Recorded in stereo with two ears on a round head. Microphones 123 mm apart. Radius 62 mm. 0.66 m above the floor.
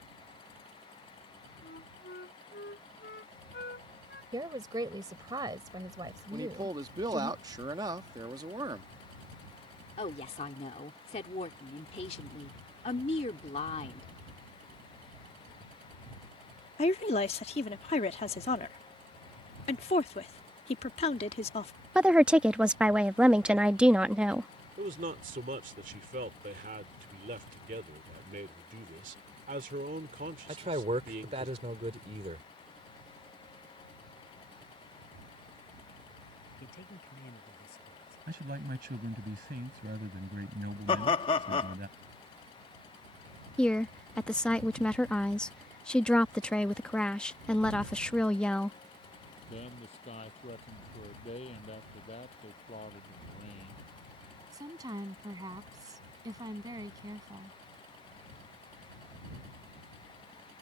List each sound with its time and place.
1.6 s a flute: 85° left
4.3 s a woman speaking: 30° right (ahead or behind)
6.3 s a man speaking: 30° right (ahead or behind)
10.0 s a woman speaking: 45° left (ahead or behind)
16.8 s a woman speaking: 45° left (ahead or behind)
21.9 s a woman speaking: 10° right (ahead or behind)
24.8 s a man speaking: 65° right (ahead or behind)
30.5 s a man speaking: 45° right (ahead or behind)
36.6 s a man speaking: 80° left
38.3 s a man speaking: 75° right (ahead or behind)
40.9 s laughter: 40° left (ahead or behind)
43.6 s a woman speaking: 5° left (ahead or behind)
49.5 s a man speaking: 50° left (ahead or behind)
54.5 s a woman speaking: 25° right (ahead or behind)